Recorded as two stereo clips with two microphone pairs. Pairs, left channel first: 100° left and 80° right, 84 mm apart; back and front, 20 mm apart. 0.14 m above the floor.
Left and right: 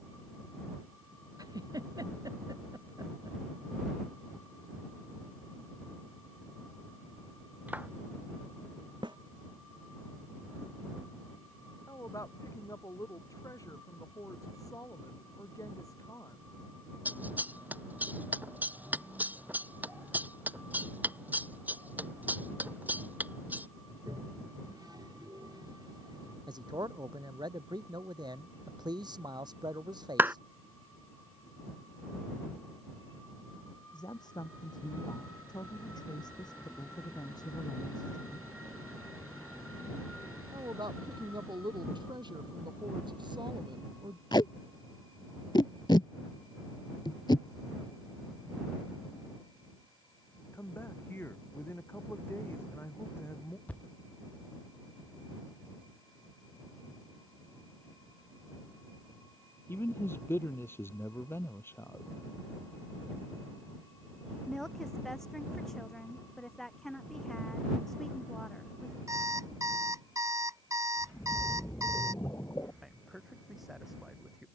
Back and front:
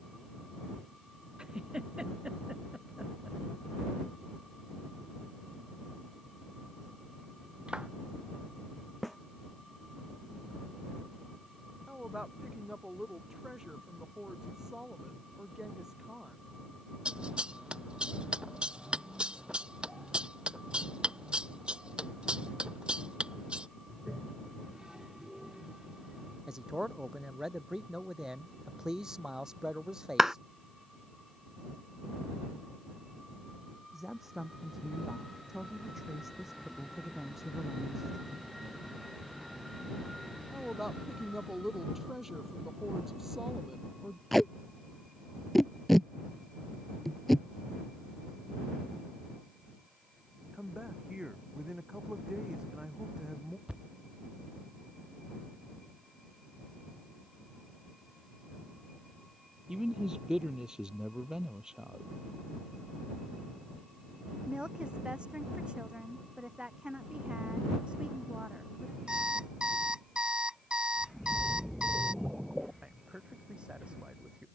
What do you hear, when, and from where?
1.4 s a giggle: 45° right
7.7 s a clap: 10° right
9.0 s a snare drum: 95° right
11.9 s a woman speaking: 55° left
17.1 s scissors: 15° right
23.9 s a toilet flushing: 45° right
26.5 s a man speaking: 55° right
30.2 s a clap: 50° right
33.9 s a woman speaking: 70° left
40.5 s a woman speaking: 75° right
44.3 s tape being pulled: 95° left
50.5 s a man speaking: 35° left
53.7 s a thud: 25° left
59.7 s a man speaking: 40° left
64.5 s a woman speaking: 15° left
69.1 s an alarm clock: 35° right
71.1 s a splash: 45° left
72.8 s a man speaking: 5° left